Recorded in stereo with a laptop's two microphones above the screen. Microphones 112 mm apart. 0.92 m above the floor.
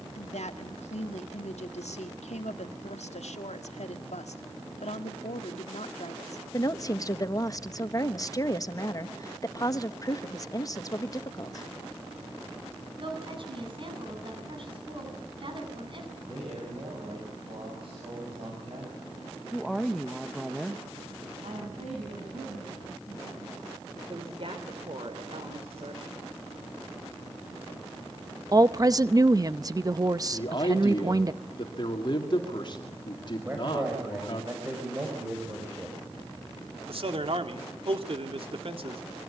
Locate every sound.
0.1 s a woman speaking: 75° left (ahead or behind), 1.8 m
6.5 s a woman speaking: 30° left (ahead or behind), 1.3 m
13.0 s a woman speaking: 50° right (ahead or behind), 8 m
16.2 s a man speaking: 55° right (ahead or behind), 6.5 m
19.5 s a woman speaking: centre (ahead or behind), 0.9 m
21.4 s a woman speaking: 75° right (ahead or behind), 8.5 m
24.1 s a woman speaking: 55° right (ahead or behind), 4 m
28.5 s a woman speaking: 35° right (ahead or behind), 0.8 m
30.3 s a man speaking: 45° left (ahead or behind), 2.5 m
33.4 s a man speaking: 20° right (ahead or behind), 4.5 m
36.9 s a man speaking: 55° right (ahead or behind), 2.5 m